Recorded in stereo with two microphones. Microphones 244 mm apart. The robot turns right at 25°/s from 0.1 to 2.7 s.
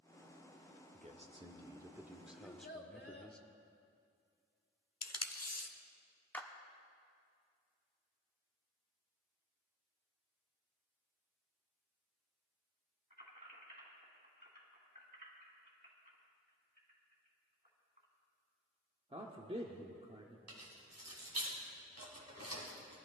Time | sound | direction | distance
0.9 | a man speaking | 40° right | 0.9 m
2.4 | a child speaking | 55° left (ahead or behind) | 2 m
5.0 | tape being pulled | 70° left (ahead or behind) | 0.8 m
6.3 | a clap | 5° left (ahead or behind) | 1.0 m
13.1 | keys jangling | 35° right (ahead or behind) | 2.5 m
19.1 | a man speaking | 20° right (ahead or behind) | 0.9 m
20.5 | keys jangling | 80° right | 2.5 m